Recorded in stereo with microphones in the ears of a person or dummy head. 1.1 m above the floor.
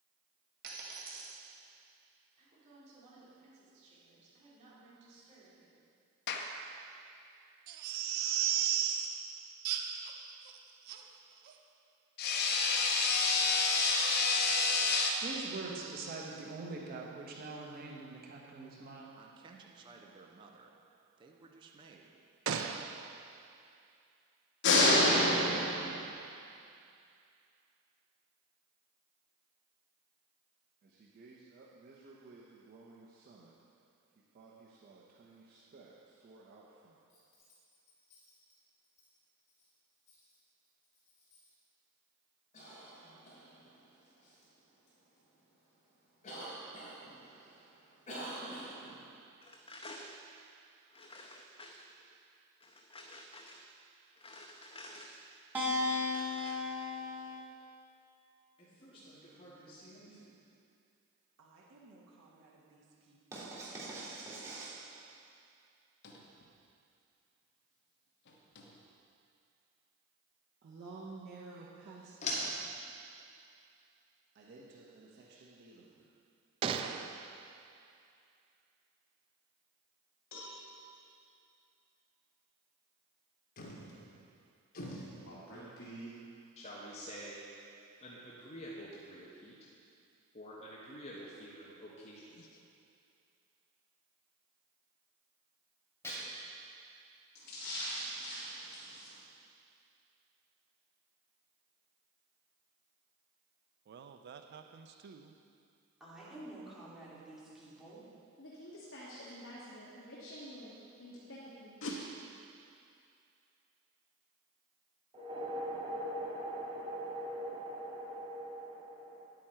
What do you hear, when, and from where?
0.6 s a dropped coin: 60° right (ahead or behind), 1.8 m
2.4 s a woman speaking: 40° right (ahead or behind), 3.5 m
6.3 s a clap: 60° left (ahead or behind), 0.8 m
7.7 s a baby crying: 55° right (ahead or behind), 1.0 m
12.2 s hammering: 55° left (ahead or behind), 0.9 m
15.2 s a woman speaking: 45° right (ahead or behind), 1.4 m
19.2 s a man speaking: 25° right (ahead or behind), 0.8 m
22.5 s a gunshot: 65° right (ahead or behind), 0.7 m
24.6 s a door slam: 65° left (ahead or behind), 1.0 m
30.8 s a man speaking: 45° right (ahead or behind), 1.1 m
37.1 s keys jangling: 40° left (ahead or behind), 3.5 m
42.5 s a cough: 40° left (ahead or behind), 4 m
49.4 s cutlery clinking: 30° left (ahead or behind), 0.6 m
55.5 s a guitar: 5° right (ahead or behind), 1.2 m
58.6 s a man speaking: 30° left (ahead or behind), 3 m
61.4 s a woman speaking: 65° right (ahead or behind), 1.7 m
63.3 s writing: 15° right (ahead or behind), 3 m
66.0 s a cupboard door: 65° left (ahead or behind), 1.2 m
70.6 s a woman speaking: 50° right (ahead or behind), 1.2 m
72.2 s a door slam: 40° left (ahead or behind), 2 m
74.3 s a man speaking: 55° right (ahead or behind), 1.3 m
76.6 s a gunshot: 35° right (ahead or behind), 0.6 m
80.3 s a cowbell: 75° left (ahead or behind), 1.7 m
83.6 s a thud: 55° left (ahead or behind), 1.4 m
85.2 s a man speaking: 70° left (ahead or behind), 2.5 m
86.6 s a man speaking: 35° left (ahead or behind), 1.3 m
92.3 s breathing: 45° left (ahead or behind), 0.9 m
96.0 s chopping: 15° left (ahead or behind), 3 m
97.3 s a splash: 60° left (ahead or behind), 3.5 m
103.8 s a man speaking: 55° right (ahead or behind), 0.6 m
106.0 s a woman speaking: 5° right (ahead or behind), 3 m
108.4 s a woman speaking: 60° left (ahead or behind), 1.4 m
111.8 s a whoosh: 70° left (ahead or behind), 0.9 m
115.1 s a whoosh: 30° right (ahead or behind), 1.6 m